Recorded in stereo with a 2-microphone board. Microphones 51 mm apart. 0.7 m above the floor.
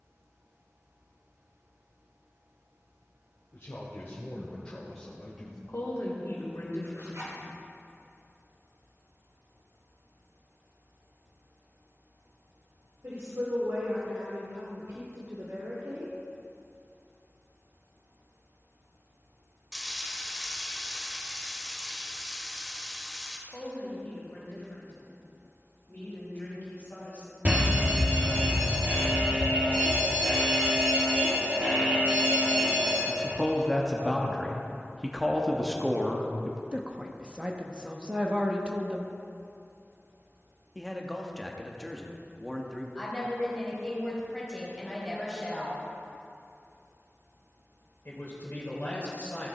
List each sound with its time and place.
3.5 s a man speaking: 50° left (ahead or behind), 1.6 m; by 5.6 s centre (ahead or behind), 2.5 m
5.7 s a woman speaking: 65° left (ahead or behind), 2 m
7.0 s a zipper: 70° right (ahead or behind), 2.5 m
13.0 s a woman speaking: 65° right (ahead or behind), 1.6 m
19.7 s frying: 5° right (ahead or behind), 1.2 m
23.5 s a woman speaking: 35° left (ahead or behind), 4 m
27.4 s a fire alarm: 30° right (ahead or behind), 2.5 m
33.1 s a man speaking: 5° left (ahead or behind), 0.8 m
36.7 s a woman speaking: 20° right (ahead or behind), 0.9 m
40.8 s a man speaking: 5° left (ahead or behind), 1.1 m
43.0 s a woman speaking: 10° left (ahead or behind), 3.5 m
48.0 s a man speaking: 40° left (ahead or behind), 3 m